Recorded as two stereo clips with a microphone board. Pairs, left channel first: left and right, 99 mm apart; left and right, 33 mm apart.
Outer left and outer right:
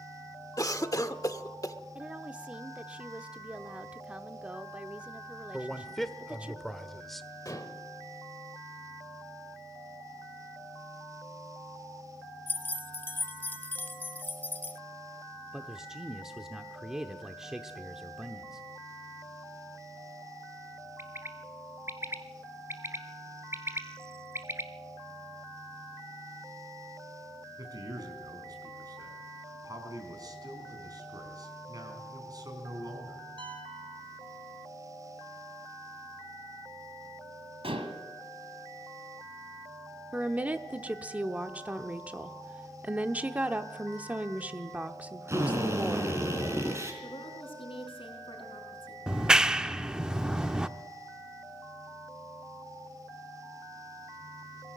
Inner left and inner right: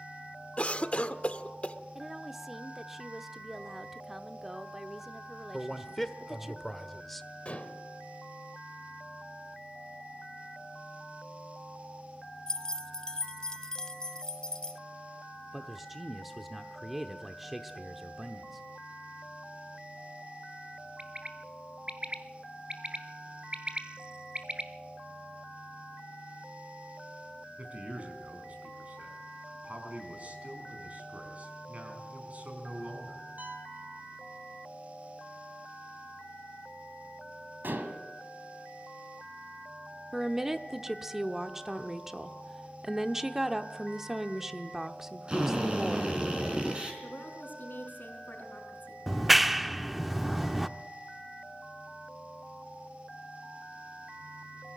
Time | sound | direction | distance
0.6 | a cough | 35° left (ahead or behind) | 1.1 m
1.9 | a woman speaking | 10° right (ahead or behind) | 0.7 m
5.5 | a man speaking | centre (ahead or behind) | 1.2 m
7.5 | dishes clattering | 35° left (ahead or behind) | 1.3 m
12.5 | keys jangling | 20° left (ahead or behind) | 0.6 m
15.5 | a man speaking | 5° right (ahead or behind) | 0.9 m
21.0 | a bird | 30° right (ahead or behind) | 1.2 m
27.6 | a man speaking | 40° right (ahead or behind) | 4 m
33.4 | a piano | 60° right (ahead or behind) | 3.5 m
37.6 | dishes clattering | 75° right (ahead or behind) | 2 m
40.1 | a woman speaking | 15° right (ahead or behind) | 0.9 m
45.3 | a drill | 30° right (ahead or behind) | 4 m
47.0 | a woman speaking | 65° left (ahead or behind) | 4.5 m
49.1 | a clap | 10° right (ahead or behind) | 0.6 m